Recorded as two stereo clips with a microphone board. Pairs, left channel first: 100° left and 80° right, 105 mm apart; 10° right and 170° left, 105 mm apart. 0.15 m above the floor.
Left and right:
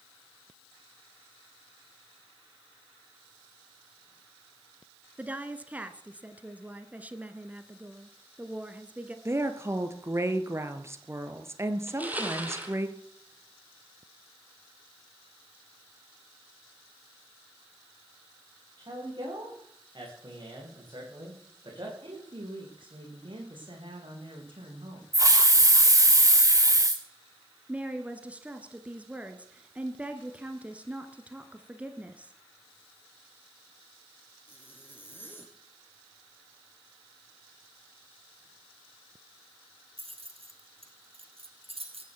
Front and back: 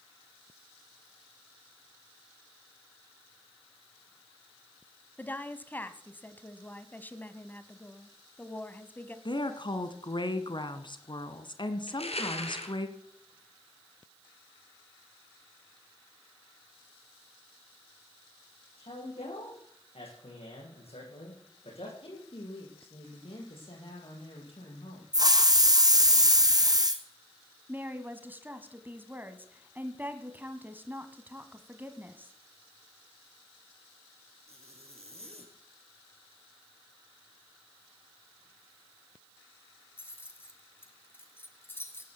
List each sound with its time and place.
5.2 s a woman speaking: 40° right, 1.1 m
9.2 s a woman speaking: 25° right, 1.6 m
11.9 s crushing: 5° right, 2 m
18.8 s a man speaking: 30° right, 9.5 m
22.0 s a woman speaking: 40° right, 6.5 m
25.1 s a hiss: 135° right, 1.5 m
27.7 s a woman speaking: 140° right, 1.5 m
34.5 s a zipper: 170° left, 3.5 m
40.0 s keys jangling: 80° right, 2 m